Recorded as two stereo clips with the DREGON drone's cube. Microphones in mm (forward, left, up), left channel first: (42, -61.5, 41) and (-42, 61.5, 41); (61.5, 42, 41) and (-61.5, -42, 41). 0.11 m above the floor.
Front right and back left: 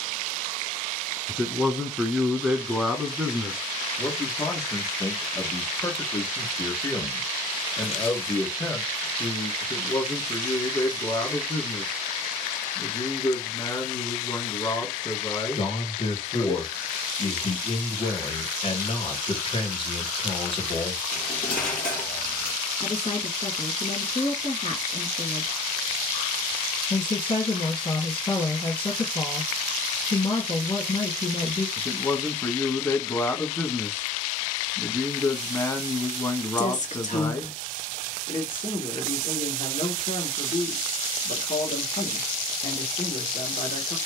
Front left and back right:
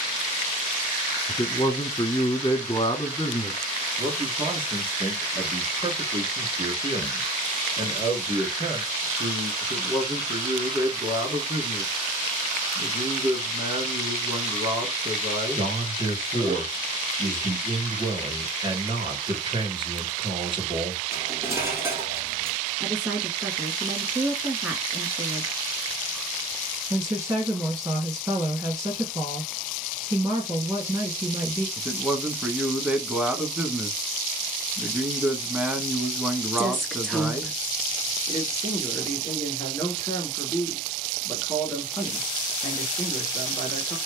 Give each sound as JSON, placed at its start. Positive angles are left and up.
{"t": 1.3, "sound": "a man speaking", "azimuth_deg": 40, "distance_m": 1.7}
{"t": 4.0, "sound": "a man speaking", "azimuth_deg": -110, "distance_m": 2.0}
{"t": 9.6, "sound": "a man speaking", "azimuth_deg": -105, "distance_m": 2.0}
{"t": 15.6, "sound": "a man speaking", "azimuth_deg": -95, "distance_m": 2.5}
{"t": 21.1, "sound": "cutlery clinking", "azimuth_deg": -75, "distance_m": 2.0}
{"t": 22.8, "sound": "a woman speaking", "azimuth_deg": -70, "distance_m": 2.0}
{"t": 26.9, "sound": "a woman speaking", "azimuth_deg": -90, "distance_m": 2.0}
{"t": 31.8, "sound": "a man speaking", "azimuth_deg": -80, "distance_m": 1.1}
{"t": 36.6, "sound": "a woman speaking", "azimuth_deg": -55, "distance_m": 2.0}
{"t": 38.3, "sound": "a man speaking", "azimuth_deg": -30, "distance_m": 2.0}